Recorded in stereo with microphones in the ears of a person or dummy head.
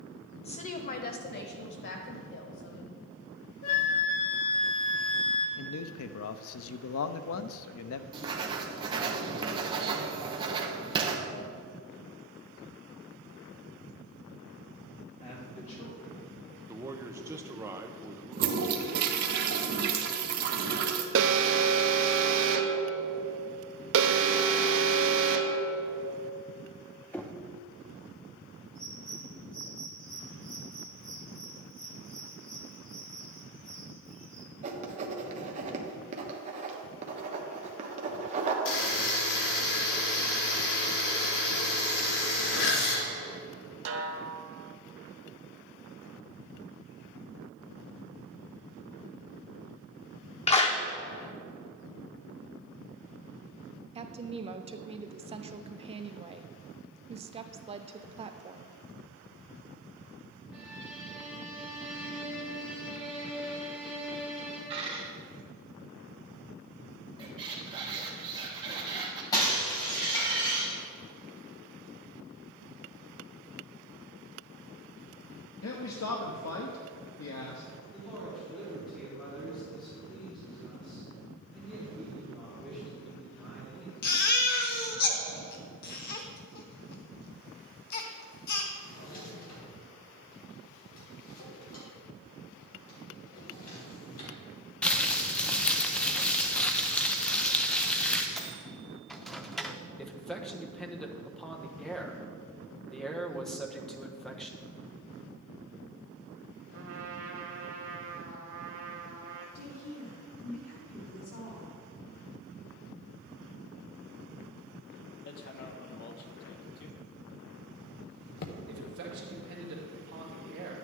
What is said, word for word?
The city of my destination was back in the hills. In newspaper offices you belong at once, you never... And the children. The warriors just arrived with Captain Nemo took me to the central companionway, whose steps led to the platform. Can't we stop and fight? He asked. The large liberty of others displeases us, and yet we do not wish to be denied anything. If infection depended upon the air, the air was subject to infection. If infection depended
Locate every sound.
0.4 s a woman speaking: 30° left (ahead or behind), 0.8 m; by 3.0 s 70° left (ahead or behind), 1.9 m
3.6 s a flute: 80° left, 2 m
5.6 s a man speaking: 75° left (ahead or behind), 0.5 m
8.1 s writing: 25° right (ahead or behind), 0.9 m
15.2 s a man speaking: 40° left (ahead or behind), 4 m
16.7 s a man speaking: 15° right (ahead or behind), 0.8 m
18.3 s a toilet flushing: 50° right (ahead or behind), 1.0 m
21.1 s an alarm: 65° right (ahead or behind), 0.9 m
27.1 s knocking: 10° left (ahead or behind), 0.7 m
28.8 s a bird: 10° left (ahead or behind), 1.1 m
34.6 s writing: 35° right (ahead or behind), 1.3 m
38.6 s a buzzer: 70° left (ahead or behind), 3.5 m
43.9 s a snare drum: 70° right (ahead or behind), 1.1 m
50.5 s a clap: 30° left (ahead or behind), 0.7 m
54.0 s a woman speaking: 35° right (ahead or behind), 0.6 m
60.5 s a violin: centre (ahead or behind), 2.5 m
64.7 s a dropped coin: 30° right (ahead or behind), 2.5 m
67.2 s a squeak: 25° right (ahead or behind), 1.8 m
69.3 s breaking glass: 25° left (ahead or behind), 4 m
75.6 s a man speaking: 80° left, 1.0 m
77.9 s a man speaking: centre (ahead or behind), 3.5 m
84.0 s a baby crying: 50° left (ahead or behind), 1.0 m
88.7 s a drawer: 45° left (ahead or behind), 3.5 m
94.8 s crumpling: 10° left (ahead or behind), 0.6 m
98.4 s a microwave: centre (ahead or behind), 0.5 m
100.0 s a man speaking: 5° left (ahead or behind), 1.0 m
106.7 s a trumpet: 75° right (ahead or behind), 1.4 m
109.5 s a woman speaking: 75° left (ahead or behind), 3.5 m
115.3 s hammering: 55° left (ahead or behind), 0.9 m
118.7 s a man speaking: 55° right (ahead or behind), 2.5 m